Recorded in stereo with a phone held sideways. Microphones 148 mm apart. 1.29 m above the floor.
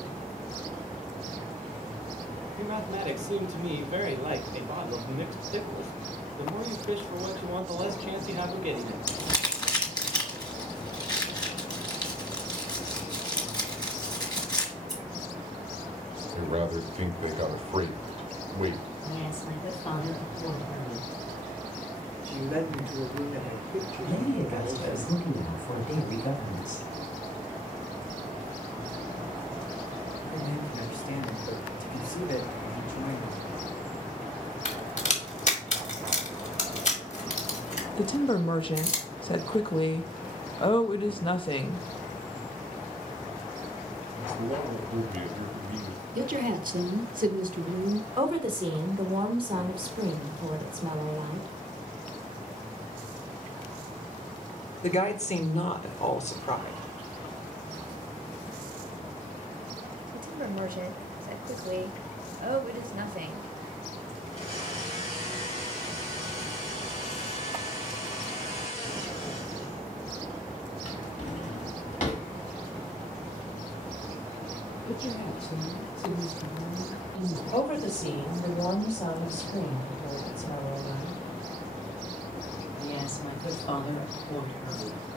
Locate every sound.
2.6 s a man speaking: 50° right (ahead or behind), 1.5 m
9.1 s crumpling: 30° left (ahead or behind), 1.4 m
14.9 s scissors: centre (ahead or behind), 5.5 m
16.3 s a man speaking: 45° right (ahead or behind), 1.8 m
19.0 s a woman speaking: 35° left (ahead or behind), 1.6 m
22.2 s a woman speaking: 10° right (ahead or behind), 5 m
24.0 s a woman speaking: 65° left (ahead or behind), 4 m
30.2 s a man speaking: 65° left (ahead or behind), 2 m
34.6 s a crack: 55° left (ahead or behind), 1.8 m
38.0 s a woman speaking: 35° left (ahead or behind), 0.8 m
44.2 s a man speaking: 60° right (ahead or behind), 2 m
46.1 s a woman speaking: 70° right (ahead or behind), 1.2 m
48.2 s a woman speaking: 40° right (ahead or behind), 2.5 m
54.8 s a woman speaking: 50° left (ahead or behind), 1.3 m
60.1 s a woman speaking: 75° right (ahead or behind), 1.0 m
64.2 s a blender: 50° left (ahead or behind), 4 m
70.8 s a drawer: 60° left (ahead or behind), 2 m
74.8 s a woman speaking: 35° left (ahead or behind), 2.5 m
77.5 s a woman speaking: 55° left (ahead or behind), 2.5 m
82.8 s a woman speaking: 40° left (ahead or behind), 3 m